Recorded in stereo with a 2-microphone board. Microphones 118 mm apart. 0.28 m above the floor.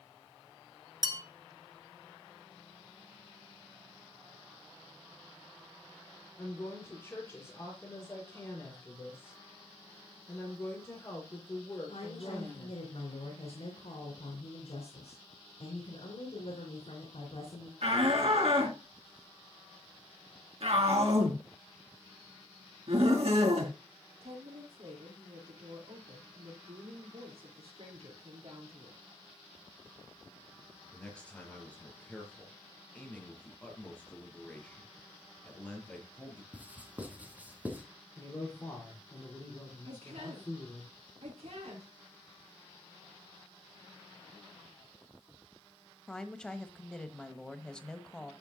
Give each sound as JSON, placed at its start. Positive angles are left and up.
{"t": 1.0, "sound": "a bell", "side_deg": -40, "distance_m": 1.3}
{"t": 6.4, "sound": "a woman speaking", "side_deg": 20, "distance_m": 6.5}
{"t": 11.9, "sound": "a woman speaking", "side_deg": 70, "distance_m": 4.0}
{"t": 17.8, "sound": "a shout", "side_deg": -65, "distance_m": 3.5}
{"t": 24.2, "sound": "a woman speaking", "side_deg": -60, "distance_m": 6.0}
{"t": 30.9, "sound": "a man speaking", "side_deg": 10, "distance_m": 4.5}
{"t": 36.5, "sound": "writing", "side_deg": -15, "distance_m": 2.5}
{"t": 38.2, "sound": "a man speaking", "side_deg": 20, "distance_m": 6.0}
{"t": 39.9, "sound": "a woman speaking", "side_deg": -70, "distance_m": 4.0}
{"t": 46.1, "sound": "a woman speaking", "side_deg": 5, "distance_m": 1.2}